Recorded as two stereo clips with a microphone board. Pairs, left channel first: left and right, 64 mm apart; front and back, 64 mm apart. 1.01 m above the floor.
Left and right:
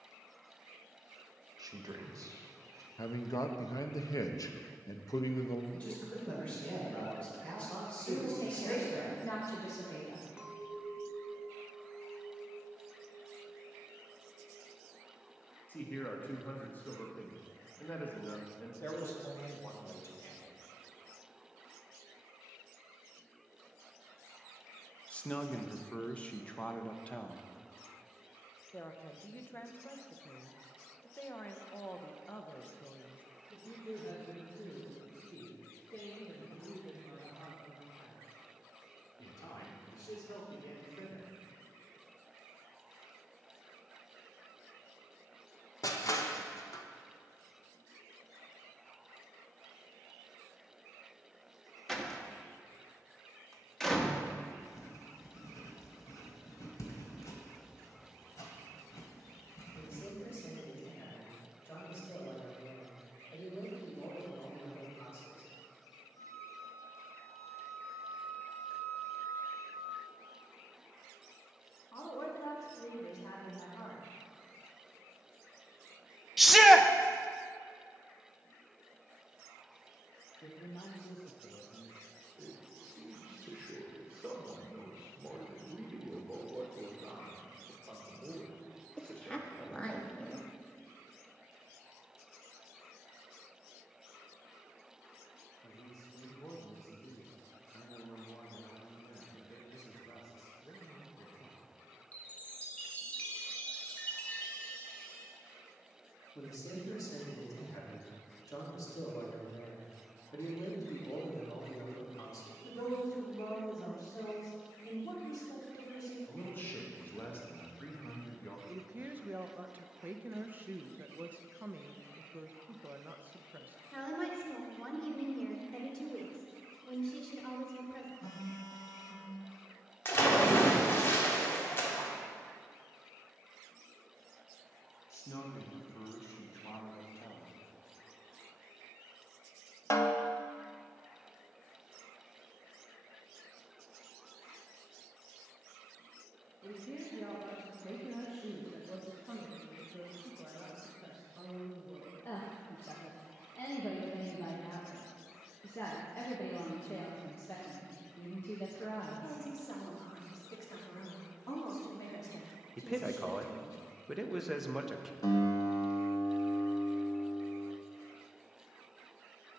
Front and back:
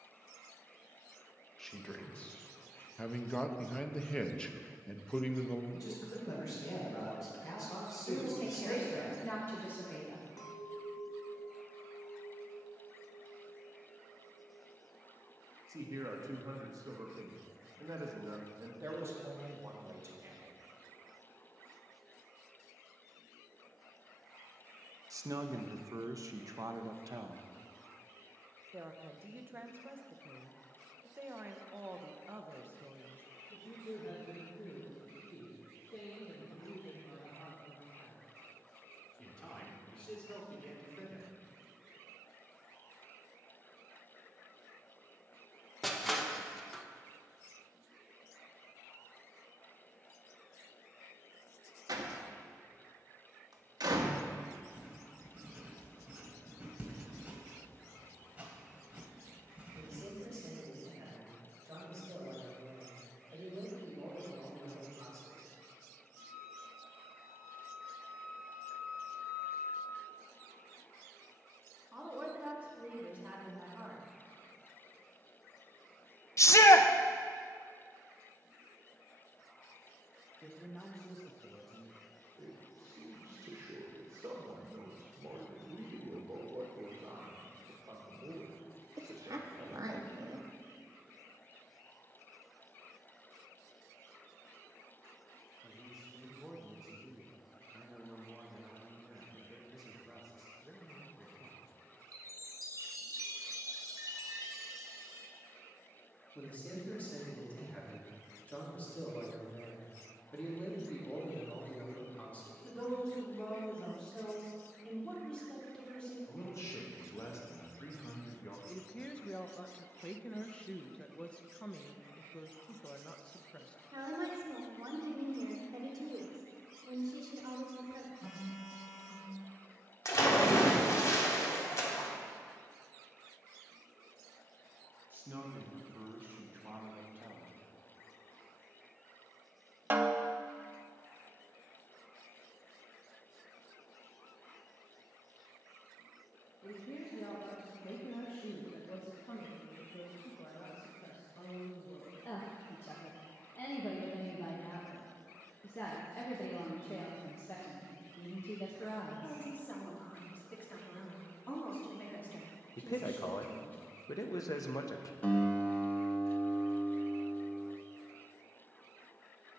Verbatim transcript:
She agrees. Having got behind the hedge and putting in the Just a good understanding about this cast off You will suit take care stays there. not to disobey them. See, here are two hundred silver pieces, and that is enough. And there was only one way to handle it. Snug in her furs, she trotted uptown. There are plenty to transgress the code, but they are in all the other stories. The future has been clear to see, staying and moving on a constant path. In time, Sid's health began to thinner. John was still on his way, and he waited before his men became hostiles. All the Orthodox believers have in my heart. Shit! It reminds us of things. It seems to show that someone knows more than we do about what goes on on the moon. When the Savior ascended into heaven, John was still a young man, but he had waited to be older than all the other apostles. To those who love as ourselves, in what respect do they say? A little ship was less than three hundred yards. It appears we all ought to quake in our shoes at what's coming if those people are not suppressed. Helen might smoke one evening here every two weeks, when she should always be present. Snug in her furs, she trotted uptown. It appears we all ought to quake in our shoes at what's coming if those people are not suppressed all over the world. Ugh, he chuckled. Anybody would know you by now. Besides, everybody along the trail has been expecting him, even two desperados. Anti-Solomon, six pepperoni, almost embarrassing. A pit, I call it, but it was as much a...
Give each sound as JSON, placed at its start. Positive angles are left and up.
{"t": 1.6, "sound": "a man speaking", "azimuth_deg": -85, "distance_m": 1.0}
{"t": 3.0, "sound": "a man speaking", "azimuth_deg": 75, "distance_m": 0.8}
{"t": 5.7, "sound": "a man speaking", "azimuth_deg": 20, "distance_m": 4.0}
{"t": 8.1, "sound": "a woman speaking", "azimuth_deg": 60, "distance_m": 3.5}
{"t": 10.4, "sound": "a clink", "azimuth_deg": -15, "distance_m": 0.8}
{"t": 15.7, "sound": "a man speaking", "azimuth_deg": 150, "distance_m": 1.2}
{"t": 18.8, "sound": "a man speaking", "azimuth_deg": 135, "distance_m": 1.5}
{"t": 25.1, "sound": "a man speaking", "azimuth_deg": 160, "distance_m": 0.8}
{"t": 28.7, "sound": "a woman speaking", "azimuth_deg": 140, "distance_m": 0.8}
{"t": 33.5, "sound": "a man speaking", "azimuth_deg": 30, "distance_m": 1.6}
{"t": 39.2, "sound": "a man speaking", "azimuth_deg": 75, "distance_m": 2.5}
{"t": 45.8, "sound": "crushing", "azimuth_deg": 90, "distance_m": 0.8}
{"t": 51.9, "sound": "a door slam", "azimuth_deg": 175, "distance_m": 1.0}
{"t": 54.6, "sound": "writing", "azimuth_deg": 115, "distance_m": 1.7}
{"t": 59.7, "sound": "a man speaking", "azimuth_deg": 140, "distance_m": 4.5}
{"t": 66.2, "sound": "a flute", "azimuth_deg": 80, "distance_m": 4.5}
{"t": 71.9, "sound": "a woman speaking", "azimuth_deg": 115, "distance_m": 2.0}
{"t": 76.4, "sound": "a shout", "azimuth_deg": -5, "distance_m": 0.6}
{"t": 80.4, "sound": "a man speaking", "azimuth_deg": 85, "distance_m": 0.9}
{"t": 82.4, "sound": "a man speaking", "azimuth_deg": -165, "distance_m": 1.3}
{"t": 89.0, "sound": "a woman speaking", "azimuth_deg": 165, "distance_m": 1.4}
{"t": 95.6, "sound": "a man speaking", "azimuth_deg": 95, "distance_m": 1.3}
{"t": 102.1, "sound": "a chime", "azimuth_deg": 160, "distance_m": 1.3}
{"t": 106.3, "sound": "a man speaking", "azimuth_deg": 65, "distance_m": 2.5}
{"t": 112.6, "sound": "a woman speaking", "azimuth_deg": 75, "distance_m": 3.0}
{"t": 116.3, "sound": "a man speaking", "azimuth_deg": 35, "distance_m": 1.7}
{"t": 118.7, "sound": "a woman speaking", "azimuth_deg": -60, "distance_m": 0.6}
{"t": 123.9, "sound": "a woman speaking", "azimuth_deg": 170, "distance_m": 2.0}
{"t": 128.2, "sound": "a phone buzzing", "azimuth_deg": 100, "distance_m": 1.3}
{"t": 130.1, "sound": "a splash", "azimuth_deg": 40, "distance_m": 1.4}
{"t": 135.1, "sound": "a man speaking", "azimuth_deg": 125, "distance_m": 1.5}
{"t": 139.9, "sound": "a snare drum", "azimuth_deg": 125, "distance_m": 0.7}
{"t": 146.6, "sound": "a woman speaking", "azimuth_deg": -10, "distance_m": 1.5}
{"t": 152.2, "sound": "a woman speaking", "azimuth_deg": 45, "distance_m": 1.1}
{"t": 159.2, "sound": "a woman speaking", "azimuth_deg": 65, "distance_m": 2.0}
{"t": 162.8, "sound": "a man speaking", "azimuth_deg": -5, "distance_m": 0.8}
{"t": 165.2, "sound": "a guitar", "azimuth_deg": 70, "distance_m": 1.2}